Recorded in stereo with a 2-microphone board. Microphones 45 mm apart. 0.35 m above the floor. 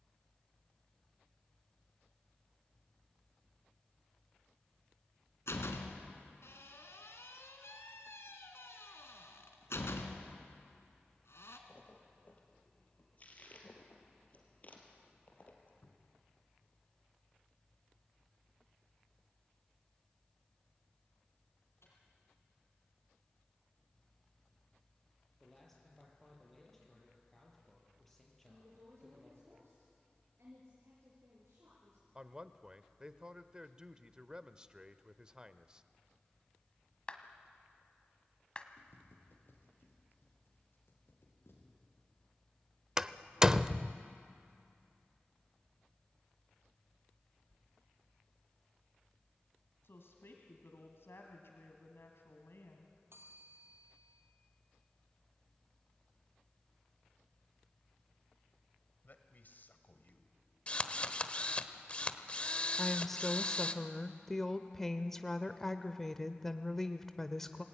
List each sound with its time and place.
5.5 s a door slam: 75° left (ahead or behind), 2.5 m
11.7 s a splash: 35° left (ahead or behind), 3.5 m
15.8 s a cupboard door: 60° left (ahead or behind), 2.5 m
21.8 s a microwave: 85° left, 7 m
25.4 s a man speaking: 5° left (ahead or behind), 6.5 m
28.5 s a woman speaking: 70° right (ahead or behind), 6 m
32.1 s a man speaking: 20° right (ahead or behind), 0.8 m
37.1 s a clap: 25° left (ahead or behind), 1.6 m
38.8 s footsteps: 50° left (ahead or behind), 6 m; by 41.6 s 60° left (ahead or behind), 8 m
43.0 s a door slam: 15° right (ahead or behind), 0.5 m
47.5 s a whoosh: 85° left, 2 m
49.8 s a woman speaking: 70° left (ahead or behind), 2 m
53.1 s a bell: 65° right (ahead or behind), 3 m
59.0 s a man speaking: 45° left (ahead or behind), 1.8 m
60.7 s a drill: 25° left (ahead or behind), 1.0 m
62.7 s a woman speaking: 10° left (ahead or behind), 0.9 m